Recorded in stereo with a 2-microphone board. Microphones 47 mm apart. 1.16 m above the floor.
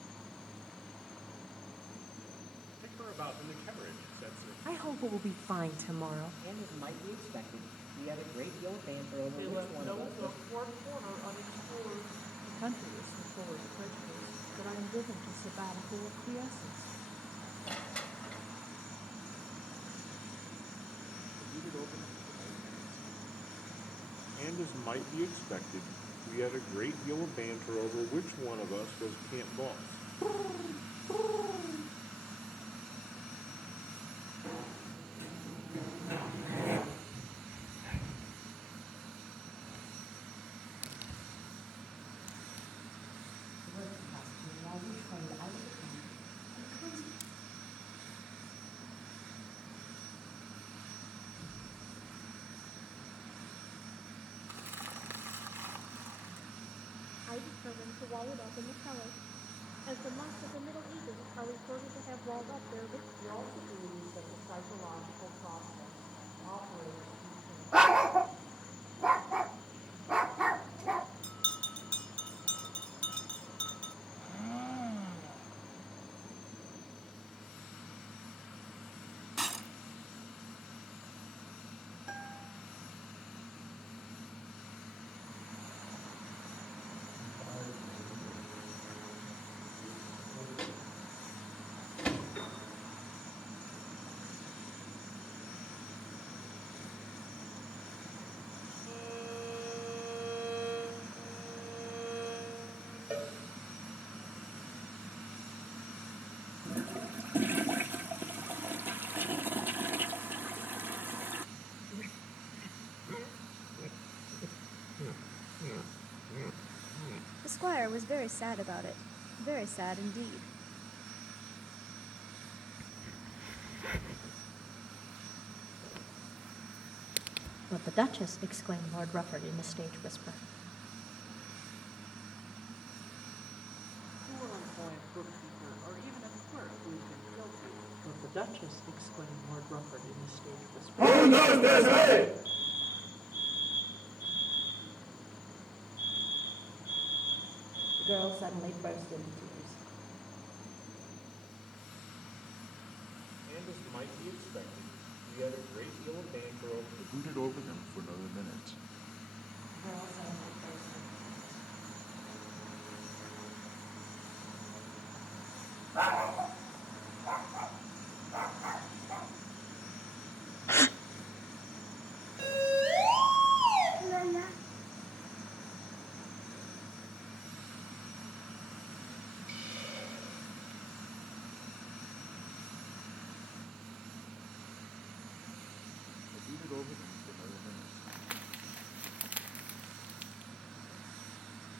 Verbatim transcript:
Take her about in the carriage, said Sir. I hope it will be fine tomorrow. And as might be expected, we had a great deal of banter over which one of us was fourth corner unexplored. The country is so full of prejudice that I am driven to sabbatical of quiescence. And as might be expected, we had a great deal of banter over which one of us was camp boss. I determined to wall it up in the cellar, as the monks of the Middle Ages are reported to have walled up their victory. We also believe that the psychological process operates The squire was very sad about it, very sad indeed. But the Duchess, exclaimed Lord Rufford in a stage whisper. Who will employ a bookkeeper or even a clerk who has been guilty? But the Duchess, exclaimed Lord Rufford in a stage whisper. Who knows this, eh? The girl suddenly burst into tears. And as might be expected, we had a great deal of banter over the hooted over them for another minute. The girl suddenly burst into over them for another minute.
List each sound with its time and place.
2.8 s a man speaking: 60° right (ahead or behind), 3 m
4.7 s a woman speaking: 50° right (ahead or behind), 1.0 m
6.4 s a man speaking: 80° right, 2 m
9.4 s a woman speaking: 70° right (ahead or behind), 4 m
12.5 s a woman speaking: 55° right (ahead or behind), 1.4 m
17.7 s crushing: 20° left (ahead or behind), 1.2 m
21.4 s a man speaking: 70° right (ahead or behind), 3.5 m
24.4 s a man speaking: 50° left (ahead or behind), 1.1 m
30.2 s a bird: 50° left (ahead or behind), 0.5 m
34.4 s a sliding door: 55° right (ahead or behind), 5 m
36.9 s a crack: 40° right (ahead or behind), 7 m
43.7 s a woman speaking: 75° right (ahead or behind), 9 m
47.2 s scissors: 75° right (ahead or behind), 5 m
51.2 s an explosion: 30° right (ahead or behind), 4 m
54.5 s crumpling: 55° right (ahead or behind), 3 m
57.2 s a woman speaking: 40° right (ahead or behind), 1.6 m
63.2 s a woman speaking: 25° right (ahead or behind), 5 m
67.7 s a dog barking: 20° right (ahead or behind), 1.0 m
71.2 s a bell: 20° left (ahead or behind), 1.0 m
74.2 s a blender: 30° left (ahead or behind), 0.9 m
79.4 s breaking glass: 5° right (ahead or behind), 1.6 m
82.1 s a guitar: 25° right (ahead or behind), 4 m
87.2 s a man speaking: 30° left (ahead or behind), 7 m
90.6 s a microwave: 15° left (ahead or behind), 2.5 m
92.3 s a piano: 25° left (ahead or behind), 8.5 m
98.9 s a violin: 35° right (ahead or behind), 2.5 m
103.1 s a cowbell: 35° right (ahead or behind), 5.5 m
106.7 s a toilet flushing: 45° right (ahead or behind), 0.7 m
111.9 s a squeak: 10° right (ahead or behind), 1.4 m
117.4 s a woman speaking: 60° right (ahead or behind), 0.6 m
122.8 s a crack: 30° right (ahead or behind), 0.9 m
127.7 s a woman speaking: 5° left (ahead or behind), 1.6 m
134.3 s a woman speaking: 45° right (ahead or behind), 2.5 m
138.0 s a woman speaking: 25° right (ahead or behind), 3.5 m
141.0 s a shout: 65° right (ahead or behind), 2 m
142.4 s a fire alarm: 50° right (ahead or behind), 4 m
148.0 s a woman speaking: 70° right (ahead or behind), 2.5 m
153.5 s a man speaking: 70° right (ahead or behind), 4 m
157.0 s a man speaking: 10° right (ahead or behind), 2 m
159.7 s a woman speaking: 80° right, 7 m
165.9 s a dog barking: 60° right (ahead or behind), 2.5 m
170.7 s a gasp: 60° left (ahead or behind), 0.6 m
172.4 s a siren: 30° right (ahead or behind), 7.5 m; by 173.9 s 15° right (ahead or behind), 7 m
174.0 s a child speaking: 65° right (ahead or behind), 1.0 m
179.5 s a hiss: 30° right (ahead or behind), 6.5 m
186.3 s a man speaking: 70° right (ahead or behind), 1.7 m
188.1 s crumpling: 30° right (ahead or behind), 0.6 m